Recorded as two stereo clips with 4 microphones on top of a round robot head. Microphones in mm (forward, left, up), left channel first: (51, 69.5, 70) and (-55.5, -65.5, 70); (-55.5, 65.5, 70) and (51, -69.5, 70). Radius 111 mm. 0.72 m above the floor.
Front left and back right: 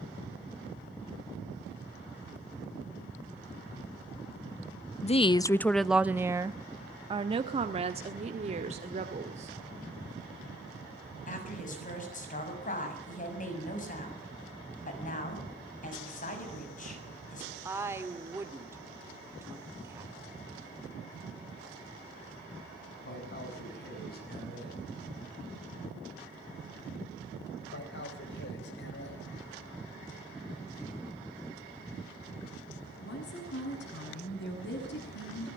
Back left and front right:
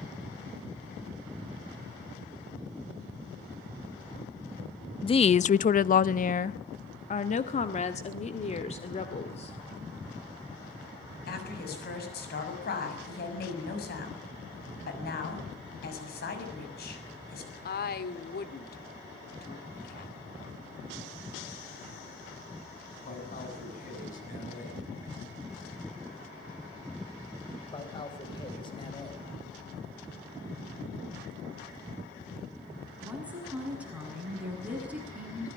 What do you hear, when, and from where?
5.0 s a woman speaking: 80° left, 0.6 m; by 9.6 s straight behind, 2.5 m
11.3 s a woman speaking: 95° left, 7 m
17.6 s a woman speaking: 155° left, 2 m
23.0 s a man speaking: 85° left, 8 m
27.7 s a man speaking: 65° left, 5.5 m
33.0 s a woman speaking: 30° left, 9 m